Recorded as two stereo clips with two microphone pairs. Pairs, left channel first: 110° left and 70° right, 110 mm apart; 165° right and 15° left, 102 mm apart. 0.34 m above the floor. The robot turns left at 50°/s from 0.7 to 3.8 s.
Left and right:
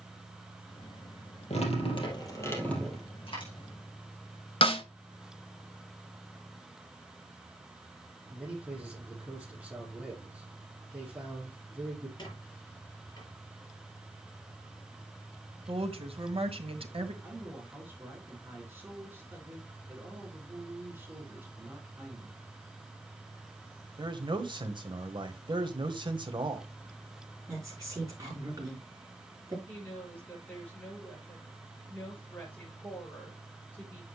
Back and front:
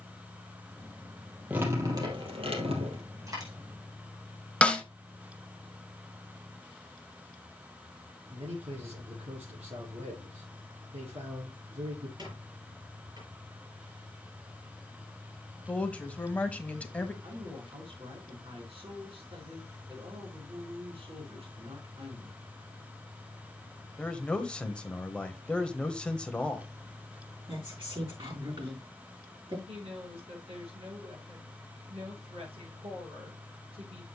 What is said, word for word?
many places on the coast of South Wales, they found very good... Soldiers were marching into every... I know a housewife who had so stubborn that all the Bulgarian soldiers could not find her. There is no sense in our life. There is no sense at all. And succeeds admirably. He knows that there's no weapon, no threat in horror to be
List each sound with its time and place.
1.5 s dripping: 90° left, 2.5 m; by 3.0 s 15° left, 2.5 m
3.3 s a dropped coin: 75° left, 5.5 m; by 3.6 s 60° left, 5.5 m
4.6 s a snare drum: 120° left, 1.0 m
8.3 s a man speaking: 5° left, 5.5 m
12.2 s a squeak: 60° left, 5.5 m
15.7 s a woman speaking: 90° right, 1.7 m
17.2 s a woman speaking: 5° right, 4.5 m
24.0 s a man speaking: 90° right, 1.2 m
27.5 s a woman speaking: 15° right, 5 m
29.7 s a woman speaking: 35° left, 7 m